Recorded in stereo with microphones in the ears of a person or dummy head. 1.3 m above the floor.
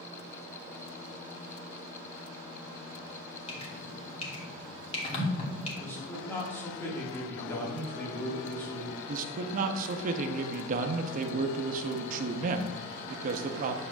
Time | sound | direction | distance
3.5 | dripping | 35° left (ahead or behind) | 1.5 m
5.8 | a man speaking | 10° left (ahead or behind) | 1.4 m
9.1 | a man speaking | 50° right (ahead or behind) | 0.6 m